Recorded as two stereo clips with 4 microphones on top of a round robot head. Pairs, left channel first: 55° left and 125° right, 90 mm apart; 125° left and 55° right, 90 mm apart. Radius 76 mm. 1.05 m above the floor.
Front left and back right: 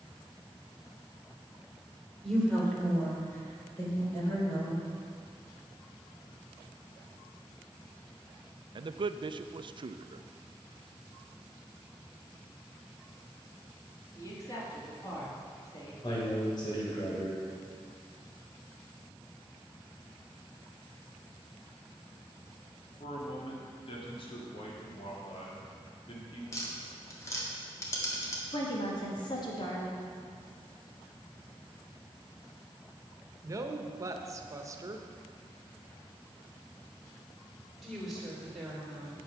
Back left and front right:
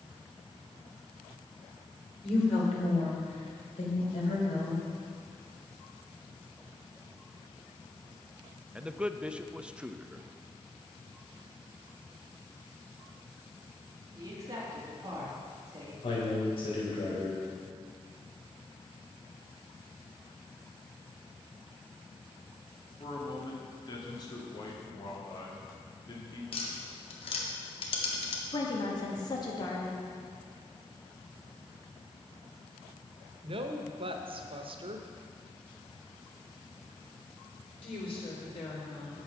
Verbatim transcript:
You felt more than you ever known. And the good bishop was true to her. He accepted the part, say. I know it's a brother. For a moment, Denton stood white and wild-eyed. Then he... Twenty months and such a darling. No buts, Buster. Do you serve the Baron?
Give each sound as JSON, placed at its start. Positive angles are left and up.
{"t": 2.2, "sound": "a woman speaking", "azimuth_deg": 135, "distance_m": 3.5}
{"t": 8.8, "sound": "a man speaking", "azimuth_deg": -130, "distance_m": 0.5}
{"t": 14.2, "sound": "a woman speaking", "azimuth_deg": -5, "distance_m": 2.5}
{"t": 16.0, "sound": "a man speaking", "azimuth_deg": 100, "distance_m": 4.0}
{"t": 23.0, "sound": "a man speaking", "azimuth_deg": 80, "distance_m": 2.0}
{"t": 26.5, "sound": "tapping", "azimuth_deg": 110, "distance_m": 1.8}
{"t": 28.5, "sound": "a woman speaking", "azimuth_deg": 85, "distance_m": 2.5}
{"t": 33.4, "sound": "a woman speaking", "azimuth_deg": -75, "distance_m": 1.0}
{"t": 37.8, "sound": "a woman speaking", "azimuth_deg": 145, "distance_m": 3.5}